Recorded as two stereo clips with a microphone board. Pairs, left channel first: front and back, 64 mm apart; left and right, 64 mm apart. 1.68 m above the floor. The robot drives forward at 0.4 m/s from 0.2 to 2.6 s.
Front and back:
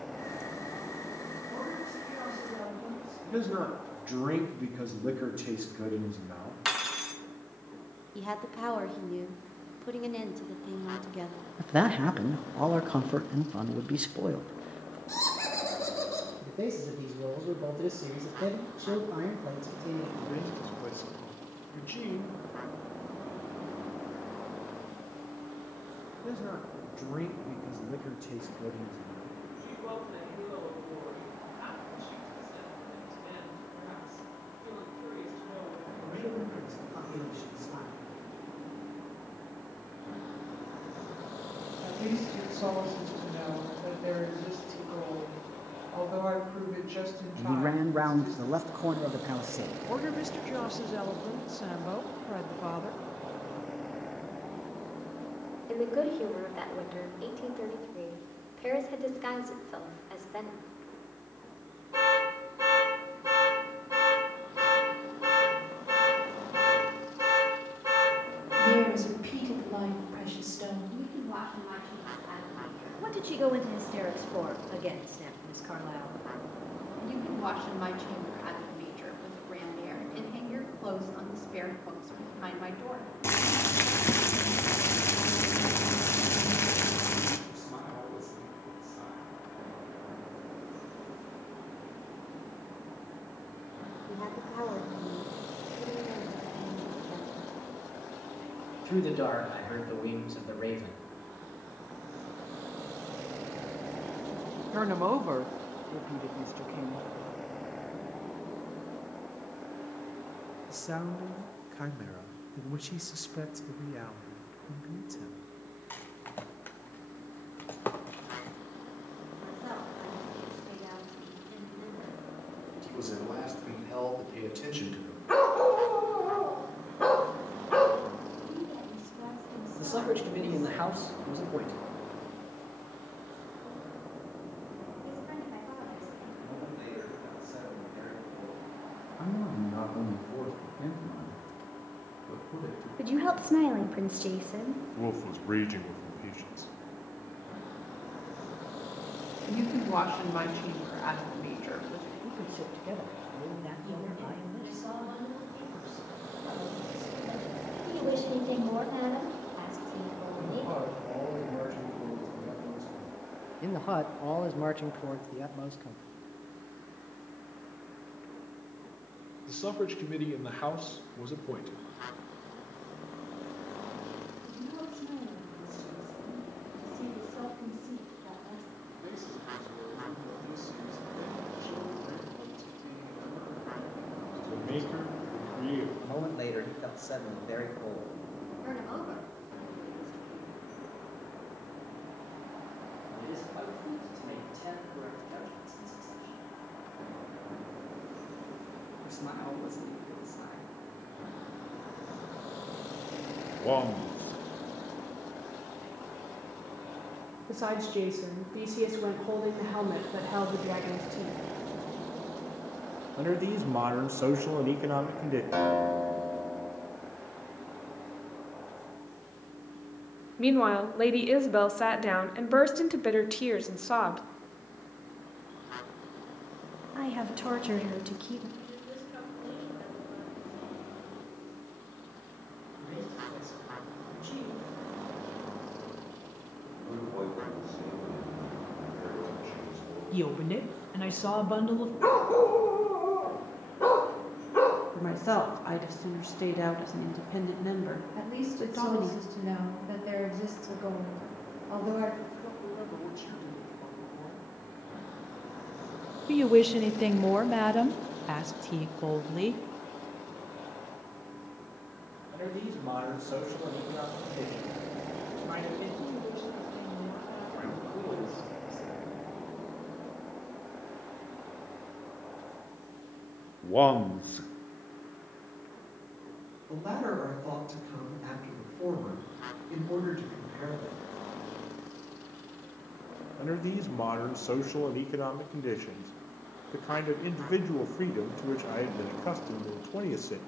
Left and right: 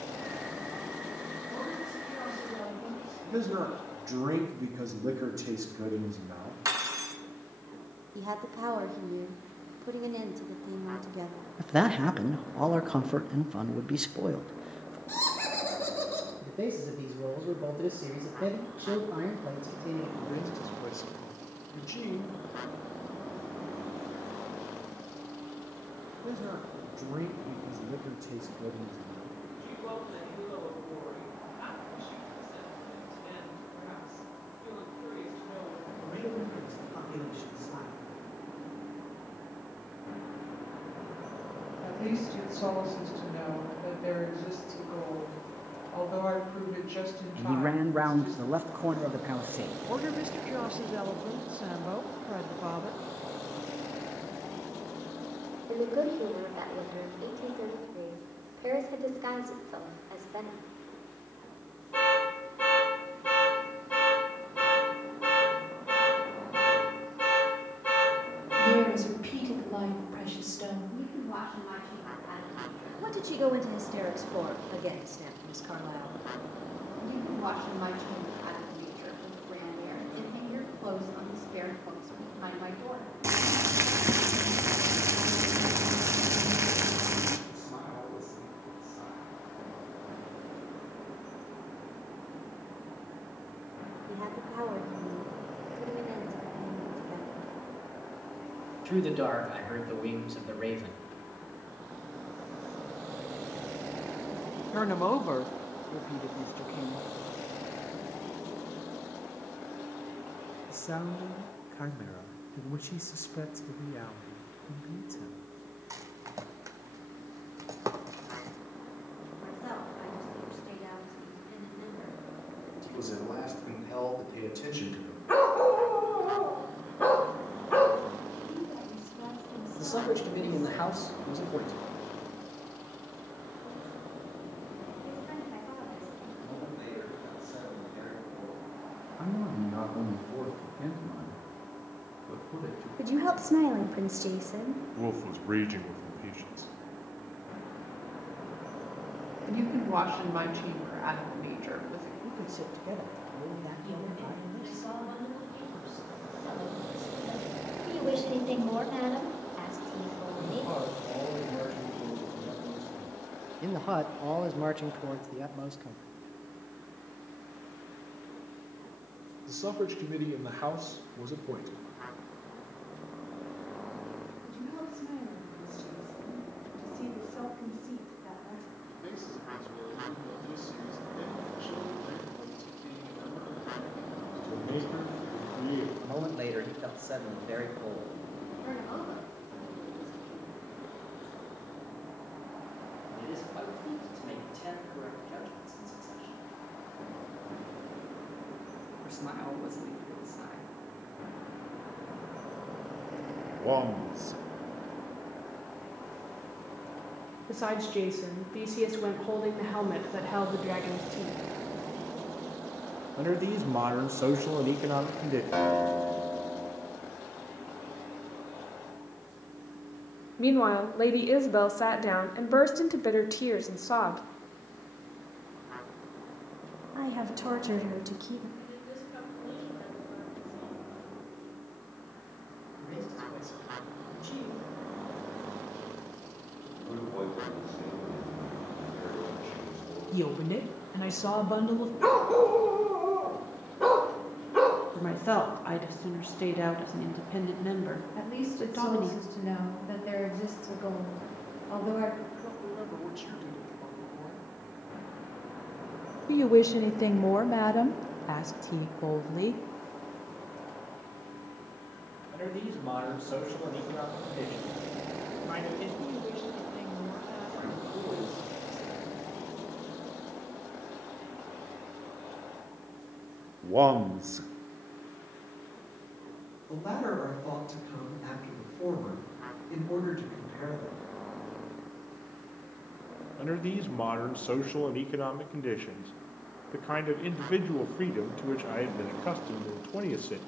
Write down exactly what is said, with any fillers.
He does not drink because liquor tastes good in his mouth. He had the power, he knew, putting an end to the thing altogether. If that happened, all our comfort and fun would be spoiled. The faces of these rolls were bolted a series of heavy, chilled iron plates containing ingredients. Eugene does not drink because liquor tastes good in his mouth. He welcomed a halo of glory, half of the cheeks of and perhaps feeling curious to know what the records of population smiled. At least it solaces to know that there exists a goal, although I prove it just in time. And he ran round to the left corner of the palisade. Order Mister Joss's elephant, Sambo, cried the father. In the good humor of that winter of eighteen thirty-three, Paris had disguised itself as Venice. There is repeated light of precious stone. You can watch him my cheeks out of danger. What did she go into hysterics for? Again, snapped Miss Carlyle. You can wash in my chamber out of danger, was the grand air, and hang your clothes on the spare hooks behind my door. Through the dark, I heard the wings of the raven. Turn him over, repeated Mister King. The sounding chimera in which he suspects the reality impedes him. Myself, I just can't stay down to eat tin tender. He was at last compelled to pay attention to them. The suffrage committee in the House was appointed. He's a friend of my father's. A moment later, that settled Eric Ford. I want to not only force the Pentland, but put it to... Could you help smiling, Prince Jason? Wolf was raging with impatience. You can wash in my chamber out of the major with it. We could sit together. Maybe that evening I saw a bundle of papers. Hello, Mister Legend. Do you wish anything more, madam? Asked he coldly. In the hut, all is marching towards the utmost comfort. In the hut, all is marching towards the utmost comfort. The suffrage committee in the House was appointed. Could you help smiling, Miss Jason, to see the self-conceit that lesson? Faces of these rolls were built in a series of heavy, chilled iron plates containing an armor protecting the house. The maker, the creator. A moment later, he felt suddenly very cold. Turn him over. It is quite a feat to make ten correct judgments in succession. Her smile was linked with a sigh. Wands. Besides Jason, Theseus went holding the helmet that held the dragon's teeth. Under these modern social and economic conditions. Meanwhile, Lady Isabel sat down and burst into bitter tears and sobbed. I have tortured her to keep... This calculation has the final decision. He raised his voice. Eugene. Good wife would say to him that they're touching his horse. He opened it, and I saw a bundle of... For myself, I'd have sooner stayed out as an independent member. At least it solaces to know that there exists a goal. Although I don't remember what you're doing, Fauntleroy. Do you wish anything more, madam? Asked he coldly. Under these modern social and economic conditions, the kind of... Do you wish anything more, madam? Kind of goods, he said. Wands. The latter are thought to come after the former, in order to compare them. Under these modern social and economic conditions, the kind of individual freedom to which I had been accustomed in the twentieth century.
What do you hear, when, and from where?
1.5 s a woman speaking: 120° left, 4.5 m; by 3.1 s 125° left, 4.5 m
3.2 s a man speaking: 110° right, 1.5 m
6.7 s cutlery clinking: 100° right, 1.5 m
8.2 s a woman speaking: 80° right, 1.0 m
11.6 s a man speaking: 150° right, 0.6 m
15.1 s laughter: 40° left, 2.5 m
16.4 s a man speaking: 155° right, 1.3 m
20.2 s a man speaking: 55° left, 1.3 m
26.2 s a man speaking: 75° right, 0.9 m
29.6 s a woman speaking: 145° left, 6.5 m
36.0 s a man speaking: 145° left, 6.5 m
41.8 s a woman speaking: 140° left, 6.5 m
47.4 s a man speaking: 145° right, 0.6 m
49.9 s a woman speaking: 90° right, 0.6 m
55.7 s a woman speaking: 80° right, 2.5 m
61.9 s an alarm: 155° left, 6 m
68.6 s a woman speaking: 135° left, 5 m
70.9 s a woman speaking: 140° left, 2 m
73.0 s a woman speaking: 120° right, 1.5 m
77.0 s a woman speaking: 75° right, 2 m
83.2 s boiling: 50° right, 0.6 m
87.5 s a man speaking: 95° left, 3 m
94.1 s a woman speaking: 35° right, 1.1 m
98.8 s a man speaking: straight ahead, 2.5 m
104.7 s a woman speaking: 135° left, 0.5 m
110.7 s a man speaking: 95° left, 0.7 m
115.9 s a rattle: 60° right, 0.6 m
119.3 s a woman speaking: 145° left, 4 m
122.8 s a man speaking: 105° left, 3.5 m
125.3 s a dog barking: 65° left, 1.3 m
128.4 s a woman speaking: 140° left, 3 m
129.8 s a man speaking: 120° left, 1.5 m
135.0 s a woman speaking: 145° left, 7 m
136.4 s a man speaking: 120° left, 4 m
139.2 s a man speaking: 5° left, 1.8 m
143.0 s a woman speaking: 115° right, 1.0 m
145.0 s a man speaking: 45° right, 0.8 m
149.5 s a woman speaking: 45° right, 1.7 m
152.2 s a man speaking: 115° right, 1.3 m
153.8 s a woman speaking: 140° left, 6.5 m
157.9 s a woman speaking: 170° right, 2.5 m
160.3 s a man speaking: 175° left, 3 m
163.6 s a man speaking: 25° right, 0.6 m
169.5 s a man speaking: 70° right, 1.3 m
174.4 s a woman speaking: 165° left, 4 m
178.8 s a man speaking: 155° left, 3 m
184.5 s a man speaking: 95° left, 1.7 m
186.0 s a man speaking: 35° right, 1.5 m
188.6 s a woman speaking: 100° left, 3 m
193.1 s a man speaking: 155° left, 3.5 m
199.0 s a man speaking: 5° left, 2 m
203.5 s a man speaking: 60° right, 0.7 m
207.5 s a woman speaking: straight behind, 1.0 m
213.2 s a man speaking: 135° right, 0.8 m
215.5 s a guitar: 140° left, 4.5 m
220.4 s a woman speaking: 80° left, 0.8 m
226.9 s a woman speaking: 110° right, 1.2 m
228.6 s a woman speaking: 120° left, 5.5 m
232.8 s a man speaking: 125° left, 6.5 m
236.8 s a man speaking: 150° left, 7 m
240.1 s a woman speaking: 60° left, 1.1 m
242.0 s a dog barking: 5° left, 1.6 m
244.9 s a woman speaking: 35° left, 1.4 m
248.2 s a woman speaking: 145° left, 2.5 m
252.3 s a woman speaking: straight ahead, 2.5 m
256.3 s a woman speaking: 90° left, 0.6 m
262.3 s a man speaking: 150° left, 3 m
266.0 s a woman speaking: 15° left, 1.4 m
267.6 s a man speaking: 70° right, 2 m
273.6 s a man speaking: 60° right, 0.6 m
276.7 s a man speaking: 135° left, 4 m
283.4 s a man speaking: 25° left, 0.8 m